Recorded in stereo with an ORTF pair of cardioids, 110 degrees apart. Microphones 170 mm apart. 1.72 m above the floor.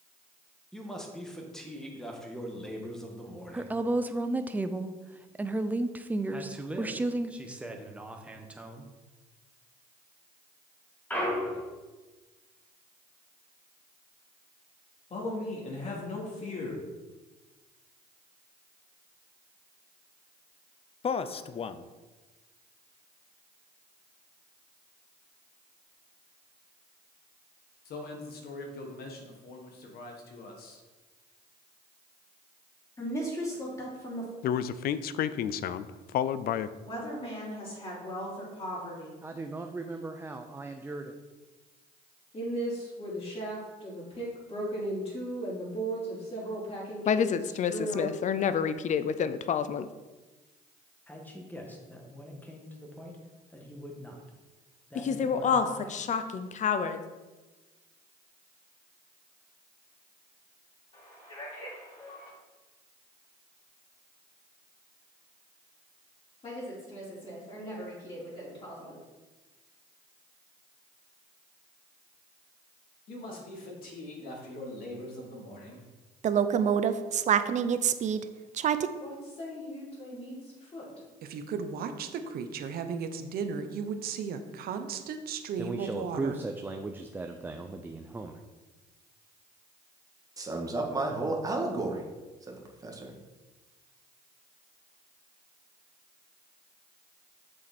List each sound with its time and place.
0.7 s a man speaking: 5° left, 1.8 m
3.5 s a woman speaking: 10° right, 0.6 m
6.3 s a man speaking: 5° right, 1.2 m
11.1 s a clunk: 10° left, 1.9 m
15.1 s a man speaking: 45° left, 3 m
21.0 s a man speaking: 35° left, 0.6 m
27.9 s a man speaking: 65° left, 1.7 m
33.0 s a woman speaking: 20° left, 3.5 m
34.4 s a man speaking: 65° left, 0.5 m
36.8 s a woman speaking: 35° left, 4.5 m
39.2 s a man speaking: 15° right, 0.6 m
42.3 s a woman speaking: 35° left, 4 m
47.0 s a woman speaking: 45° left, 0.5 m
51.1 s a man speaking: 10° left, 1.8 m
55.0 s a woman speaking: 45° left, 0.7 m
60.9 s a man speaking: 40° left, 4.5 m
66.4 s a woman speaking: 35° left, 4 m
73.1 s a man speaking: 60° left, 3.5 m
76.2 s a woman speaking: 45° right, 0.7 m
79.0 s a woman speaking: 35° left, 3.5 m
81.2 s a woman speaking: 65° right, 1.0 m
85.6 s a man speaking: 10° right, 0.6 m
90.4 s a man speaking: 20° right, 1.7 m